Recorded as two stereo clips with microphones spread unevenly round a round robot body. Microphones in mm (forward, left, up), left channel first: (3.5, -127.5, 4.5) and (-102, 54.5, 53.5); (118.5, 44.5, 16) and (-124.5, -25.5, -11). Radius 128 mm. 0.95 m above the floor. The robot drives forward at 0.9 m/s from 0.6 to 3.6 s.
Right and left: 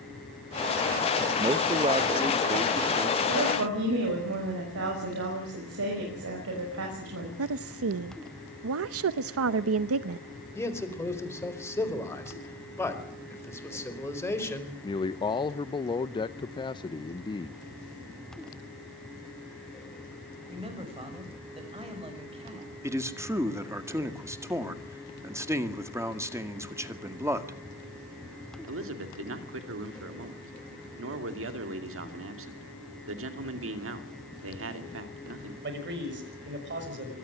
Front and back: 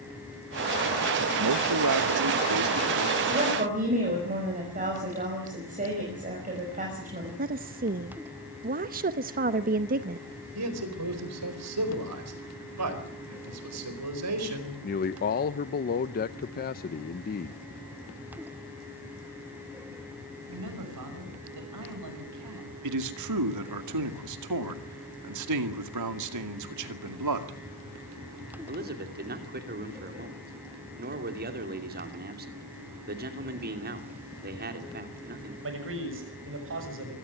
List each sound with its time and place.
1.4 s a man speaking: 165° right, 0.8 m; by 3.2 s 175° right, 2.5 m
3.3 s a woman speaking: 135° left, 5.5 m
7.4 s a woman speaking: 140° left, 0.7 m
10.6 s a man speaking: 135° right, 4.5 m
14.8 s a man speaking: 25° right, 0.6 m
20.5 s a man speaking: 175° right, 5.5 m
22.8 s a man speaking: 160° right, 2 m
28.7 s a man speaking: 145° left, 3 m
35.6 s a man speaking: 155° left, 6.5 m